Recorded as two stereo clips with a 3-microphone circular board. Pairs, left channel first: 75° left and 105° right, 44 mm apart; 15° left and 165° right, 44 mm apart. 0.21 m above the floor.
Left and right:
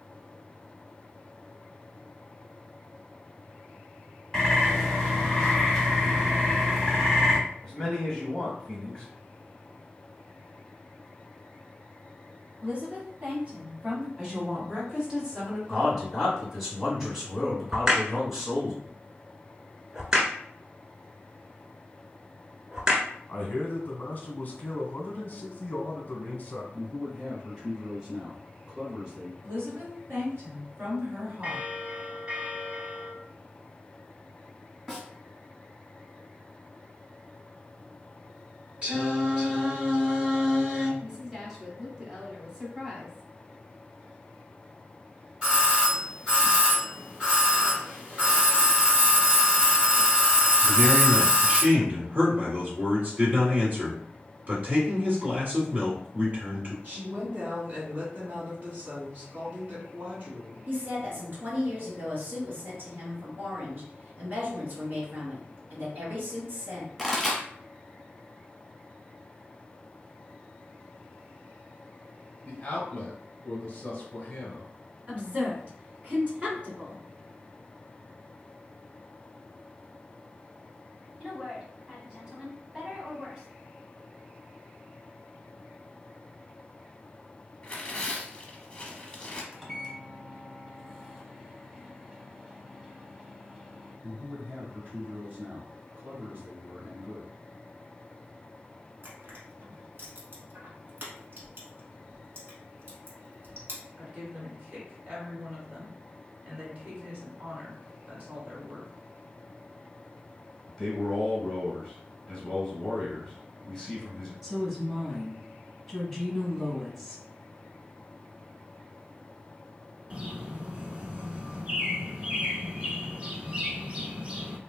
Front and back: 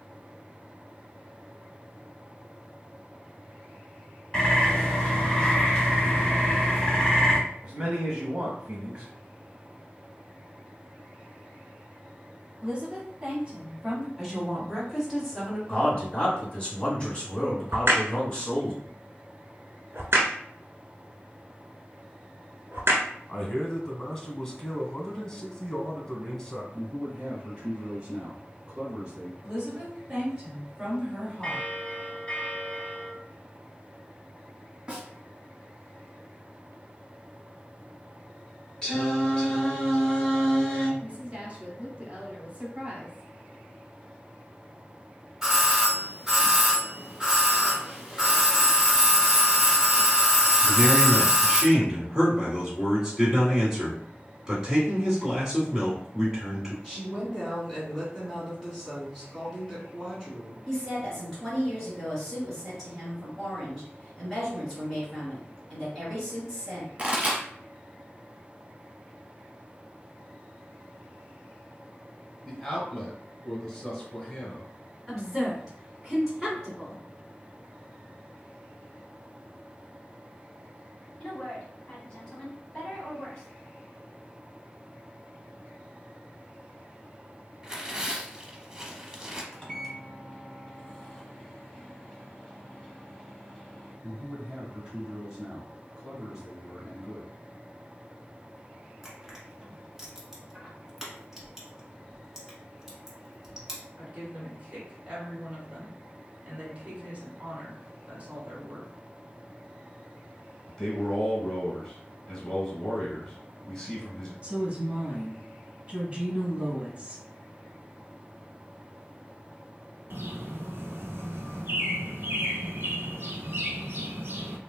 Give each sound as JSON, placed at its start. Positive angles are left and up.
{"t": 4.3, "sound": "a bird", "azimuth_deg": -5, "distance_m": 0.9}
{"t": 7.6, "sound": "a man speaking", "azimuth_deg": 155, "distance_m": 1.0}
{"t": 12.6, "sound": "a woman speaking", "azimuth_deg": -125, "distance_m": 1.1}
{"t": 14.2, "sound": "a woman speaking", "azimuth_deg": -75, "distance_m": 1.2}
{"t": 15.7, "sound": "a man speaking", "azimuth_deg": -35, "distance_m": 1.8}
{"t": 17.7, "sound": "a crack", "azimuth_deg": -175, "distance_m": 1.1}
{"t": 23.3, "sound": "a man speaking", "azimuth_deg": 65, "distance_m": 1.3}
{"t": 26.7, "sound": "a man speaking", "azimuth_deg": -155, "distance_m": 1.0}
{"t": 29.4, "sound": "a woman speaking", "azimuth_deg": -85, "distance_m": 2.0}
{"t": 31.4, "sound": "a bell", "azimuth_deg": -45, "distance_m": 1.0}
{"t": 34.9, "sound": "a snare drum", "azimuth_deg": 175, "distance_m": 1.3}
{"t": 38.8, "sound": "singing", "azimuth_deg": -50, "distance_m": 1.8}
{"t": 41.0, "sound": "a woman speaking", "azimuth_deg": -160, "distance_m": 1.3}
{"t": 45.4, "sound": "a doorbell", "azimuth_deg": -100, "distance_m": 1.7}
{"t": 50.6, "sound": "a man speaking", "azimuth_deg": -95, "distance_m": 1.8}
{"t": 56.8, "sound": "a woman speaking", "azimuth_deg": -70, "distance_m": 1.9}
{"t": 60.7, "sound": "a woman speaking", "azimuth_deg": -70, "distance_m": 1.8}
{"t": 67.0, "sound": "a pop", "azimuth_deg": 170, "distance_m": 1.3}
{"t": 72.5, "sound": "a man speaking", "azimuth_deg": 65, "distance_m": 1.0}
{"t": 75.1, "sound": "a woman speaking", "azimuth_deg": -85, "distance_m": 2.0}
{"t": 81.2, "sound": "a woman speaking", "azimuth_deg": -45, "distance_m": 1.4}
{"t": 87.6, "sound": "tearing paper", "azimuth_deg": 130, "distance_m": 0.7}
{"t": 89.5, "sound": "a microwave", "azimuth_deg": -30, "distance_m": 0.8}
{"t": 94.0, "sound": "a man speaking", "azimuth_deg": -100, "distance_m": 1.7}
{"t": 99.0, "sound": "crushing", "azimuth_deg": -90, "distance_m": 1.0}
{"t": 104.0, "sound": "a woman speaking", "azimuth_deg": -120, "distance_m": 1.6}
{"t": 110.7, "sound": "a man speaking", "azimuth_deg": 15, "distance_m": 1.3}
{"t": 114.4, "sound": "a woman speaking", "azimuth_deg": 160, "distance_m": 1.1}
{"t": 120.1, "sound": "a bird", "azimuth_deg": -165, "distance_m": 0.5}